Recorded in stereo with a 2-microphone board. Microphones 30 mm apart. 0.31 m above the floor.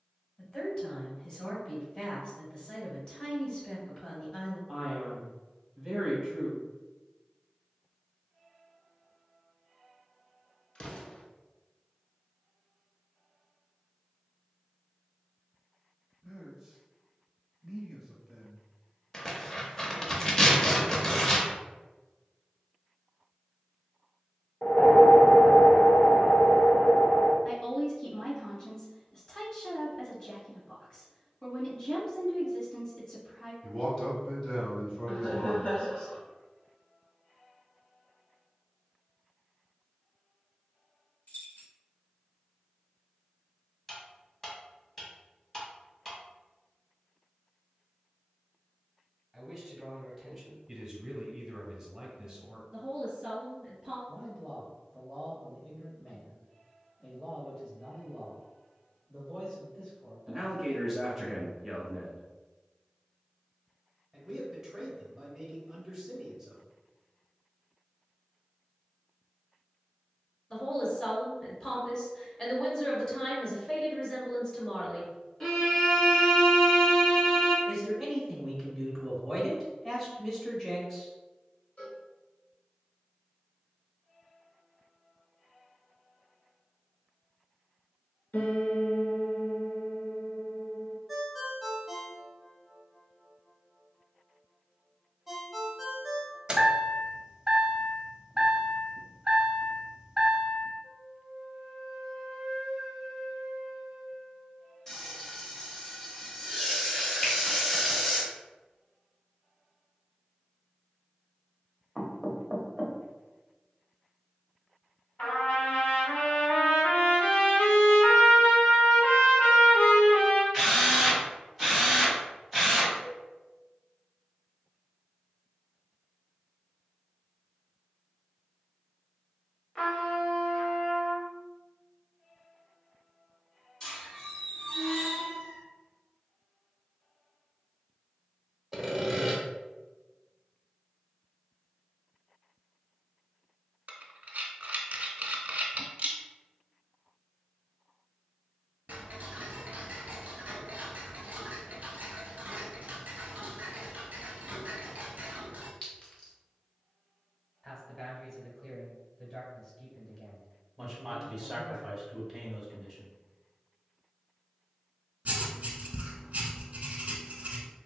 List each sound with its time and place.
0.4 s a woman speaking: 25° left (ahead or behind), 1.3 m
4.7 s a man speaking: 20° right (ahead or behind), 1.9 m
10.8 s an explosion: 35° left (ahead or behind), 0.7 m
16.2 s a man speaking: 20° right (ahead or behind), 0.9 m
19.1 s tearing paper: 15° left (ahead or behind), 0.6 m
24.6 s a whoosh: 35° left (ahead or behind), 0.5 m
27.4 s a woman speaking: 20° left (ahead or behind), 1.5 m
33.6 s a man speaking: 10° left (ahead or behind), 1.8 m
35.1 s laughter: 45° left (ahead or behind), 1.3 m
41.3 s keys jangling: 50° left (ahead or behind), 1.3 m
43.9 s cutlery clinking: 5° left (ahead or behind), 1.0 m
49.3 s a man speaking: 10° right (ahead or behind), 1.3 m
50.7 s a man speaking: 20° right (ahead or behind), 1.0 m
52.7 s a woman speaking: 35° right (ahead or behind), 1.7 m
54.1 s a man speaking: 15° left (ahead or behind), 1.0 m
60.3 s a man speaking: 15° right (ahead or behind), 0.9 m
64.1 s a man speaking: 25° right (ahead or behind), 1.2 m
70.5 s a woman speaking: 20° left (ahead or behind), 1.1 m
75.4 s a violin: 15° left (ahead or behind), 1.6 m
77.7 s a man speaking: centre (ahead or behind), 1.1 m
81.8 s a cowbell: 45° left (ahead or behind), 1.6 m
88.3 s a piano: 80° left, 1.0 m
91.1 s a ringtone: 5° right (ahead or behind), 0.5 m
96.5 s a chime: 35° right (ahead or behind), 0.5 m
100.8 s a flute: centre (ahead or behind), 1.0 m
104.9 s frying: 10° left (ahead or behind), 1.1 m
107.2 s a finger snap: 50° left (ahead or behind), 1.5 m
112.0 s knocking: 5° right (ahead or behind), 0.6 m
115.2 s a trumpet: 65° left (ahead or behind), 1.5 m
120.5 s a drill: centre (ahead or behind), 2.0 m
123.0 s a cowbell: 10° left (ahead or behind), 1.6 m
129.8 s a trumpet: 25° left (ahead or behind), 1.0 m
133.8 s a squeak: 20° left (ahead or behind), 1.8 m
138.7 s sawing: 15° right (ahead or behind), 0.8 m
143.9 s breathing: 60° right (ahead or behind), 0.5 m
148.9 s ticking: 80° right, 0.7 m
155.8 s a clink: 25° left (ahead or behind), 0.9 m
157.6 s a man speaking: 5° left (ahead or behind), 1.2 m
160.8 s a man speaking: 15° right (ahead or behind), 1.2 m
165.2 s writing: 60° right (ahead or behind), 0.6 m